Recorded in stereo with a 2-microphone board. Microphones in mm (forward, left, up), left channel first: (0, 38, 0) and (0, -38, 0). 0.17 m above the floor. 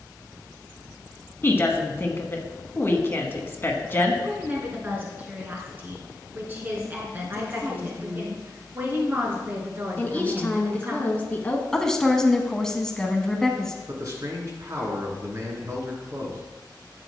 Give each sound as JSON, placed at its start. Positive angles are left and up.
{"t": 1.4, "sound": "a woman speaking", "side_deg": 30, "distance_m": 1.3}
{"t": 4.2, "sound": "a woman speaking", "side_deg": -25, "distance_m": 1.8}
{"t": 7.3, "sound": "a woman speaking", "side_deg": -30, "distance_m": 2.5}
{"t": 10.0, "sound": "a woman speaking", "side_deg": 20, "distance_m": 1.7}
{"t": 11.7, "sound": "a woman speaking", "side_deg": 10, "distance_m": 1.1}
{"t": 13.9, "sound": "a man speaking", "side_deg": -45, "distance_m": 2.5}